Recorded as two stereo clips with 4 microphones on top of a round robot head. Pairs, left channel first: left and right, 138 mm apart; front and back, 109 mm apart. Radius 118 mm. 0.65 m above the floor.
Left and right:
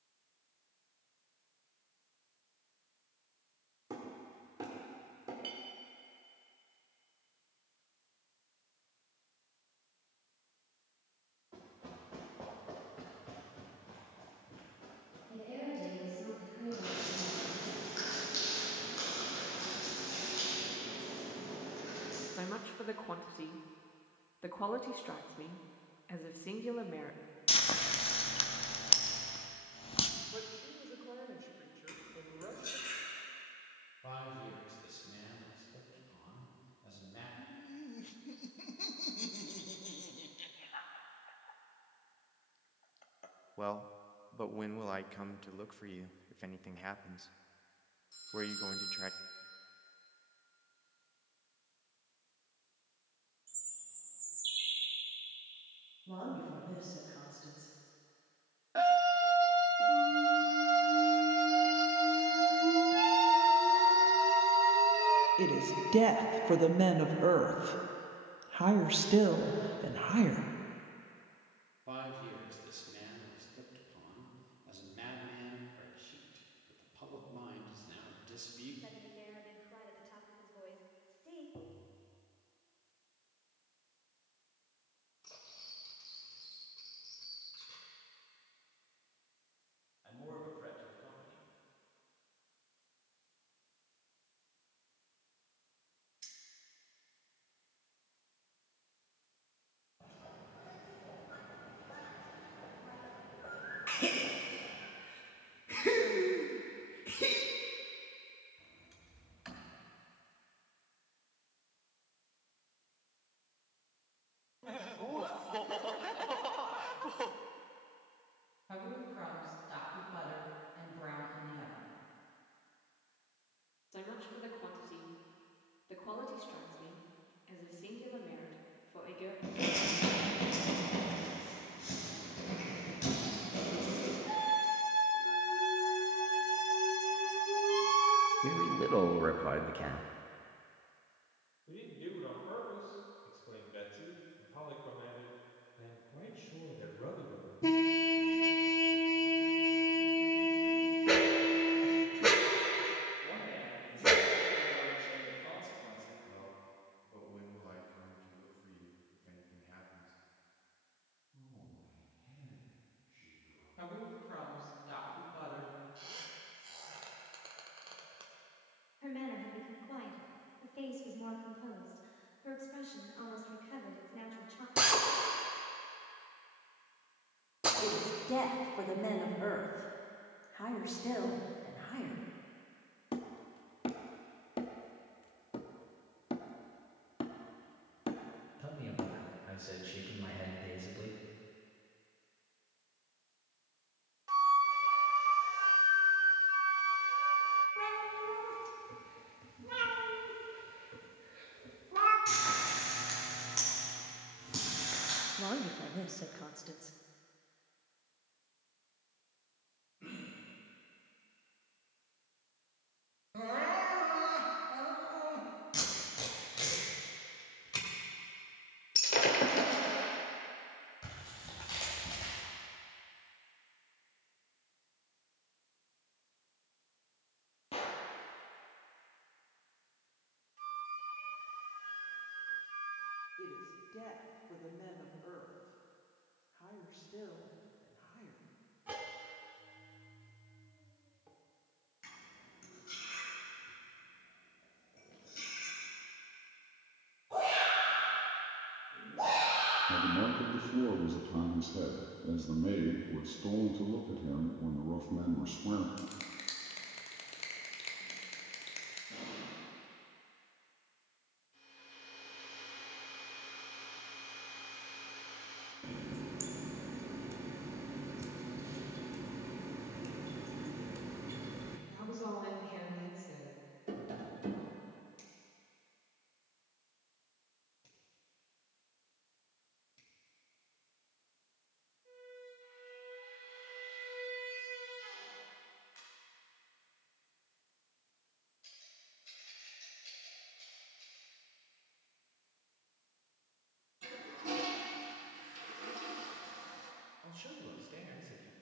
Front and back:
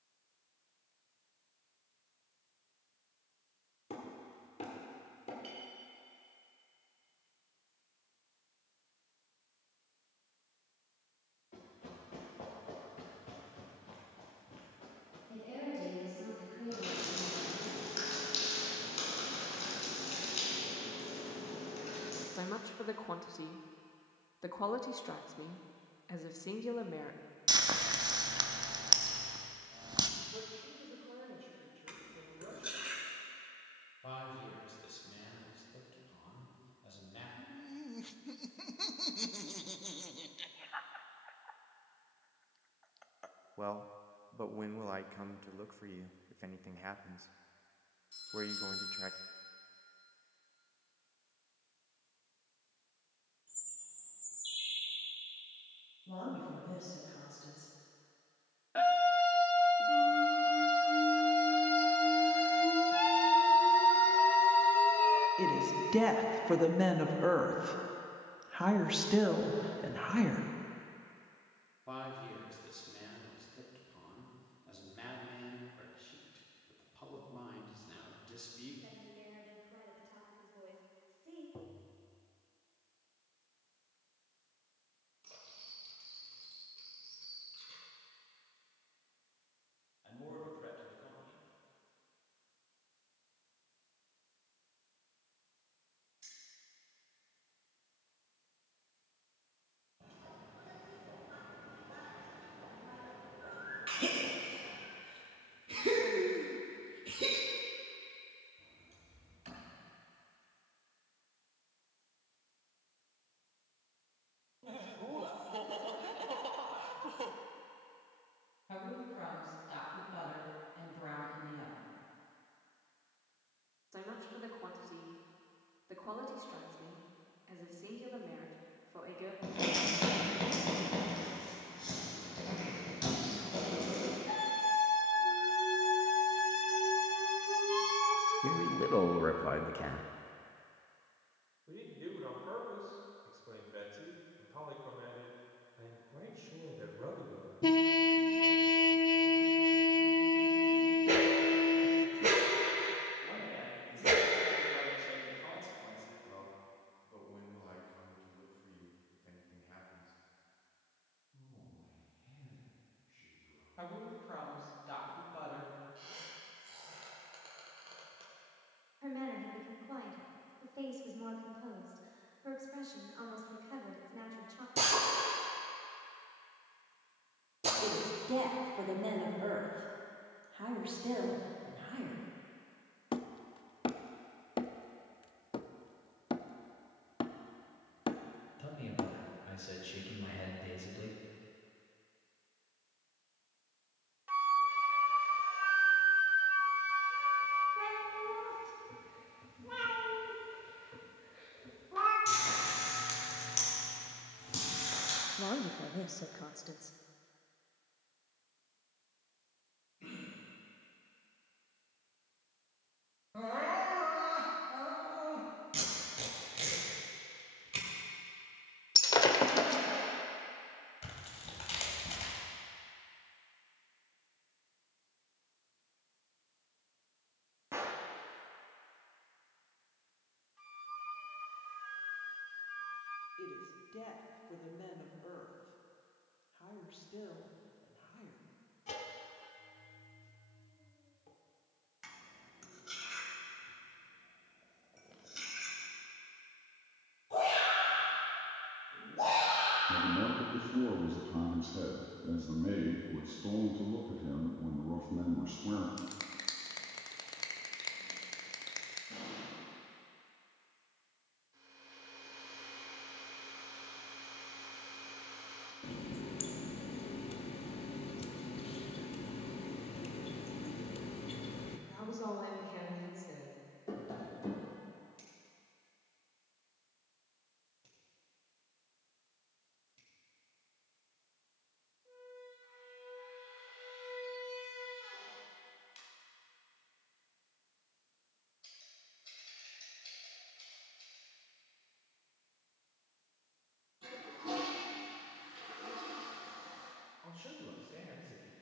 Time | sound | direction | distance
3.9 | hammering | 25° right | 1.9 m
5.4 | a clink | 140° right | 1.1 m
11.5 | running footsteps | 20° right | 3.5 m
15.3 | a woman speaking | 15° right | 3.5 m
16.7 | dripping | 20° left | 2.5 m
22.4 | a woman speaking | 20° left | 0.9 m
27.5 | frying | 135° left | 0.8 m
30.3 | a woman speaking | 155° right | 2.5 m
31.9 | cutlery clinking | 100° left | 1.8 m
34.0 | a man speaking | 25° left | 3 m
37.4 | laughter | 85° left | 1.0 m
43.6 | a man speaking | 175° left | 0.5 m
48.1 | a doorbell | 30° left | 3.5 m
53.5 | a bird | 100° right | 2 m
56.1 | a woman speaking | 10° left | 4.5 m
58.8 | a scream | 55° right | 0.8 m
65.4 | a woman speaking | 95° right | 0.9 m
71.9 | a man speaking | 85° right | 2 m
78.8 | a woman speaking | 175° left | 3 m
81.5 | tapping | 55° left | 1.0 m
85.2 | cutlery clinking | 150° left | 1.9 m
90.0 | a man speaking | 5° left | 3.5 m
96.2 | keys jangling | 110° right | 3 m
100.0 | a bird | 160° left | 3 m
103.9 | a gasp | 165° left | 1.4 m
108.6 | a sliding door | straight behind | 3 m
114.6 | laughter | 175° right | 0.9 m
118.7 | a woman speaking | straight ahead | 4.5 m
123.9 | a woman speaking | 120° left | 2.5 m
129.4 | writing | 50° left | 3.5 m
134.3 | a scream | 10° right | 5 m
138.4 | a man speaking | 30° right | 0.7 m
141.7 | a man speaking | 120° left | 3 m
147.6 | a trumpet | 35° left | 0.6 m
151.1 | a dog barking | 175° left | 2.5 m
153.2 | a man speaking | 55° left | 5.5 m
156.2 | a man speaking | 40° left | 4.5 m
161.3 | a man speaking | 15° left | 5 m
163.8 | a woman speaking | 60° left | 4.5 m
165.9 | a squeak | 140° right | 1.6 m
169.0 | a woman speaking | 125° left | 2.5 m
174.8 | a drill | 170° right | 2 m
177.8 | a woman speaking | 155° left | 2 m
183.1 | hammering | 40° left | 0.6 m
188.6 | a man speaking | 10° right | 2.5 m
194.3 | a flute | 125° right | 1.1 m
197.8 | a cat meowing | 95° right | 1.6 m
202.3 | frying | 5° left | 3 m
205.4 | a woman speaking | 10° left | 0.7 m
210.0 | throat clearing | 10° left | 4.5 m
213.3 | crying | 100° right | 2 m
215.7 | tape being pulled | 150° left | 2.0 m
218.9 | breaking glass | 55° left | 1.1 m
221.0 | tearing paper | 25° left | 1.9 m
227.7 | a gunshot | 120° left | 1.3 m
230.6 | a flute | 95° right | 1.4 m
233.4 | a woman speaking | 25° left | 1.6 m
238.9 | a bell | 10° right | 1.0 m
242.0 | cutlery clinking | 90° left | 2 m
247.3 | a shout | 5° right | 5 m
249.9 | a man speaking | 115° right | 1.1 m
256.0 | a finger snap | 50° left | 1.0 m
259.1 | an explosion | 45° left | 4.5 m
261.5 | a hair dryer | 125° left | 2.5 m
265.8 | a running tap | 20° right | 0.7 m
271.9 | a woman speaking | 60° left | 3 m
273.9 | tapping | 65° right | 1.2 m
275.2 | a finger snap | 145° left | 3.5 m
282.1 | a squeak | 105° right | 3 m
286.0 | a ringtone | 15° left | 2.5 m
288.6 | scissors | 40° left | 4 m
294.0 | a toilet flushing | 125° right | 2.5 m
297.2 | a man speaking | 100° right | 2.5 m